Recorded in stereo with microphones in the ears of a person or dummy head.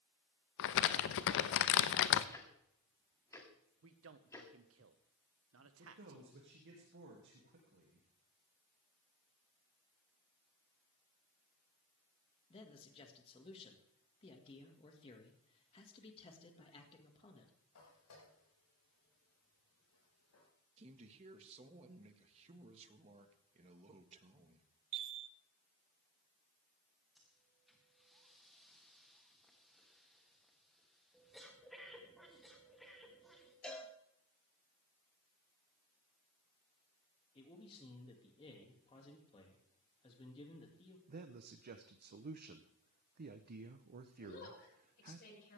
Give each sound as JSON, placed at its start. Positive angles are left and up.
{"t": 0.6, "sound": "crumpling", "side_deg": 60, "distance_m": 0.8}
{"t": 2.3, "sound": "ticking", "side_deg": 15, "distance_m": 2.0}
{"t": 3.8, "sound": "a man speaking", "side_deg": -65, "distance_m": 1.3}
{"t": 5.8, "sound": "a man speaking", "side_deg": -55, "distance_m": 2.5}
{"t": 12.5, "sound": "a man speaking", "side_deg": 25, "distance_m": 1.8}
{"t": 17.8, "sound": "footsteps", "side_deg": 80, "distance_m": 8.0}
{"t": 20.8, "sound": "a man speaking", "side_deg": -35, "distance_m": 1.6}
{"t": 24.9, "sound": "a chime", "side_deg": -60, "distance_m": 0.8}
{"t": 27.2, "sound": "breathing", "side_deg": 5, "distance_m": 2.5}
{"t": 33.6, "sound": "a cowbell", "side_deg": 0, "distance_m": 4.0}
{"t": 37.4, "sound": "a man speaking", "side_deg": 25, "distance_m": 2.0}
{"t": 41.1, "sound": "a man speaking", "side_deg": -45, "distance_m": 0.7}
{"t": 44.2, "sound": "a woman speaking", "side_deg": 50, "distance_m": 9.0}